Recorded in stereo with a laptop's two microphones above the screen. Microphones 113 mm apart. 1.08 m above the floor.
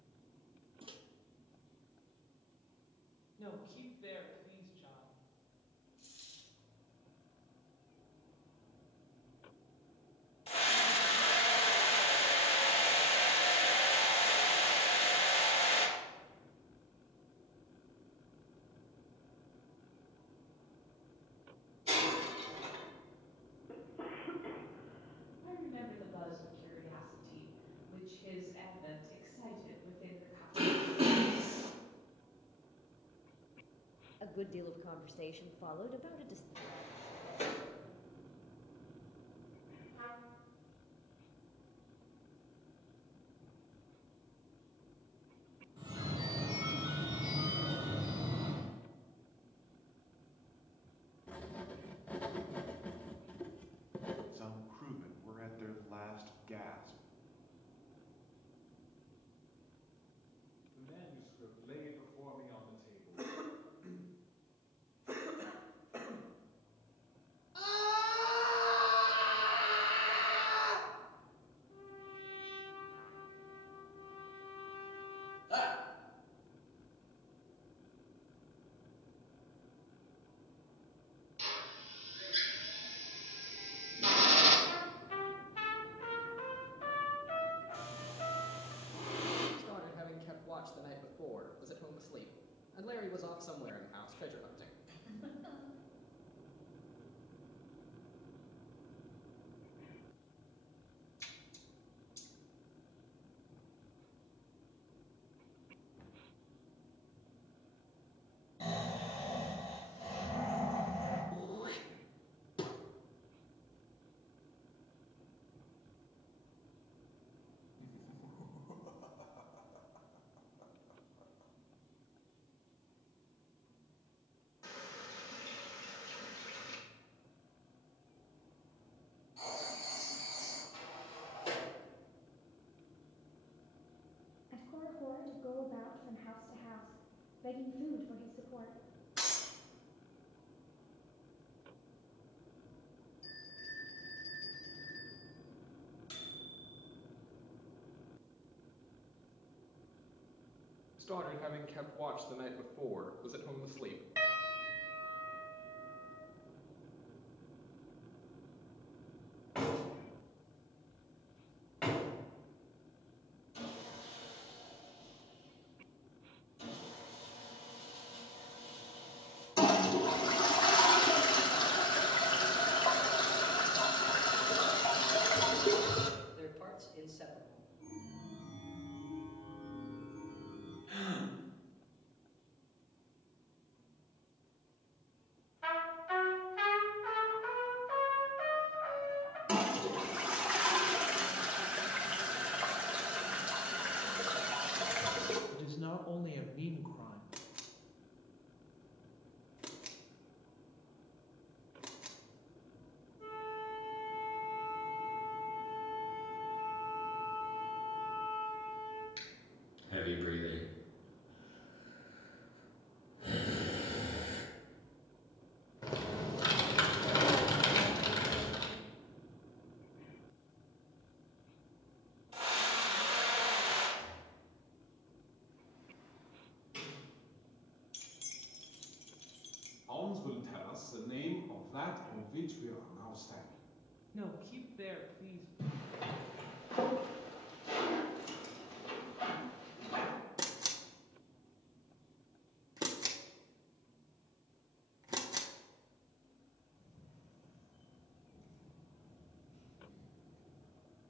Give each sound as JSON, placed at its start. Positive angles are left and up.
{"t": 0.8, "sound": "a microwave", "side_deg": -50, "distance_m": 0.5}
{"t": 3.4, "sound": "a woman speaking", "side_deg": 50, "distance_m": 2.5}
{"t": 6.0, "sound": "a dropped coin", "side_deg": 65, "distance_m": 1.5}
{"t": 10.5, "sound": "a scream", "side_deg": 60, "distance_m": 1.3}
{"t": 21.9, "sound": "breaking glass", "side_deg": -65, "distance_m": 1.4}
{"t": 23.7, "sound": "a cough", "side_deg": 15, "distance_m": 1.6}
{"t": 25.4, "sound": "a woman speaking", "side_deg": 80, "distance_m": 1.9}
{"t": 30.5, "sound": "throat clearing", "side_deg": -60, "distance_m": 1.3}
{"t": 34.2, "sound": "a woman speaking", "side_deg": 85, "distance_m": 0.5}
{"t": 36.5, "sound": "a sliding door", "side_deg": 75, "distance_m": 1.1}
{"t": 39.9, "sound": "a trumpet", "side_deg": 45, "distance_m": 3.0}
{"t": 45.8, "sound": "a phone ringing", "side_deg": -45, "distance_m": 1.8}
{"t": 51.3, "sound": "writing", "side_deg": 10, "distance_m": 0.7}
{"t": 54.3, "sound": "a man speaking", "side_deg": -20, "distance_m": 1.3}
{"t": 60.8, "sound": "a man speaking", "side_deg": 20, "distance_m": 3.0}
{"t": 63.2, "sound": "a cough", "side_deg": -20, "distance_m": 0.8}
{"t": 67.5, "sound": "a scream", "side_deg": 40, "distance_m": 2.0}
{"t": 71.7, "sound": "a trumpet", "side_deg": 55, "distance_m": 0.7}
{"t": 75.5, "sound": "a shout", "side_deg": 65, "distance_m": 3.5}
{"t": 81.4, "sound": "a drill", "side_deg": -70, "distance_m": 0.9}
{"t": 84.7, "sound": "a trumpet", "side_deg": 65, "distance_m": 1.0}
{"t": 87.7, "sound": "breathing", "side_deg": 60, "distance_m": 1.3}
{"t": 89.6, "sound": "a man speaking", "side_deg": 35, "distance_m": 0.8}
{"t": 94.9, "sound": "a giggle", "side_deg": -10, "distance_m": 3.5}
{"t": 101.2, "sound": "a splash", "side_deg": 25, "distance_m": 1.0}
{"t": 106.0, "sound": "a cupboard door", "side_deg": 15, "distance_m": 0.8}
{"t": 108.6, "sound": "snoring", "side_deg": 75, "distance_m": 3.5}
{"t": 111.3, "sound": "throat clearing", "side_deg": 45, "distance_m": 0.7}
{"t": 117.8, "sound": "laughter", "side_deg": 60, "distance_m": 1.0}
{"t": 124.6, "sound": "a running tap", "side_deg": 30, "distance_m": 1.4}
{"t": 129.4, "sound": "writing", "side_deg": 75, "distance_m": 3.5}
{"t": 130.7, "sound": "a sliding door", "side_deg": 65, "distance_m": 3.0}
{"t": 134.5, "sound": "a woman speaking", "side_deg": 45, "distance_m": 0.8}
{"t": 139.2, "sound": "breaking glass", "side_deg": -5, "distance_m": 3.5}
{"t": 143.2, "sound": "a bell", "side_deg": 65, "distance_m": 3.0}
{"t": 146.1, "sound": "a microwave", "side_deg": 50, "distance_m": 2.0}
{"t": 151.0, "sound": "a man speaking", "side_deg": -15, "distance_m": 0.7}
{"t": 154.2, "sound": "a piano", "side_deg": -30, "distance_m": 1.7}
{"t": 159.6, "sound": "a door slam", "side_deg": 5, "distance_m": 3.5}
{"t": 163.5, "sound": "sawing", "side_deg": 75, "distance_m": 3.5}
{"t": 169.6, "sound": "a toilet flushing", "side_deg": 45, "distance_m": 0.7}
{"t": 176.3, "sound": "a man speaking", "side_deg": -5, "distance_m": 3.0}
{"t": 177.8, "sound": "a chime", "side_deg": 65, "distance_m": 3.0}
{"t": 180.9, "sound": "a gasp", "side_deg": 60, "distance_m": 1.4}
{"t": 185.6, "sound": "a trumpet", "side_deg": 0, "distance_m": 3.5}
{"t": 189.5, "sound": "a toilet flushing", "side_deg": -10, "distance_m": 0.7}
{"t": 195.5, "sound": "a woman speaking", "side_deg": 50, "distance_m": 0.7}
{"t": 197.3, "sound": "a camera shutter", "side_deg": -10, "distance_m": 1.1}
{"t": 203.2, "sound": "a flute", "side_deg": 55, "distance_m": 2.0}
{"t": 209.2, "sound": "breathing", "side_deg": 70, "distance_m": 3.0}
{"t": 215.8, "sound": "typing on a keyboard", "side_deg": 35, "distance_m": 0.8}
{"t": 222.3, "sound": "a scream", "side_deg": -55, "distance_m": 1.7}
{"t": 224.0, "sound": "a rattle", "side_deg": -15, "distance_m": 3.0}
{"t": 227.9, "sound": "keys jangling", "side_deg": 65, "distance_m": 0.7}
{"t": 229.9, "sound": "a man speaking", "side_deg": 40, "distance_m": 2.5}
{"t": 234.1, "sound": "a woman speaking", "side_deg": -20, "distance_m": 0.6}
{"t": 235.6, "sound": "a zipper", "side_deg": 50, "distance_m": 1.8}
{"t": 240.4, "sound": "a camera shutter", "side_deg": -35, "distance_m": 0.6}
{"t": 246.8, "sound": "a camera shutter", "side_deg": 75, "distance_m": 0.8}